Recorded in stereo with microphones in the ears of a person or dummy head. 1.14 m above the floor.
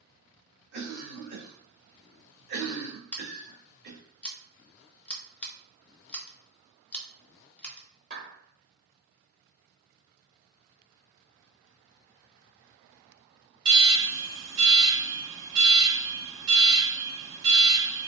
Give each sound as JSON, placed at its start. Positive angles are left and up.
{"t": 0.7, "sound": "a cough", "side_deg": -45, "distance_m": 1.4}
{"t": 3.1, "sound": "scissors", "side_deg": 10, "distance_m": 0.8}
{"t": 8.1, "sound": "a clap", "side_deg": -45, "distance_m": 1.4}
{"t": 13.7, "sound": "an alarm", "side_deg": -75, "distance_m": 1.9}